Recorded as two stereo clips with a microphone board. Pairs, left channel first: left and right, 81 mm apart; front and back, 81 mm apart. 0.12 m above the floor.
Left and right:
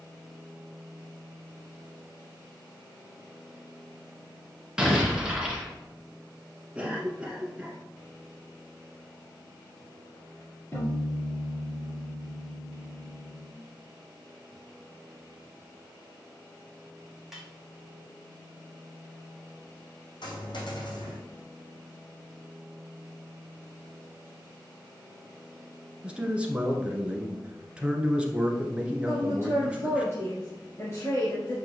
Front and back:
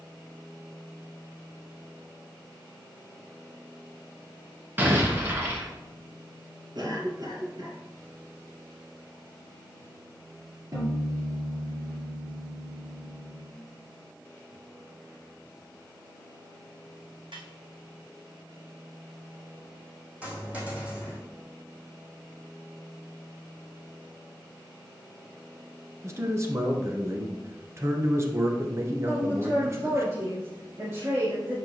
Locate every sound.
4.8 s an explosion: 155° right, 1.8 m
6.8 s a cough: 160° right, 2.0 m
10.7 s a piano: 145° left, 2.5 m
17.3 s a snare drum: 175° right, 1.7 m
20.2 s a dropped coin: 110° left, 2.5 m
26.0 s a man speaking: 155° right, 1.4 m
29.1 s a woman speaking: 135° left, 1.8 m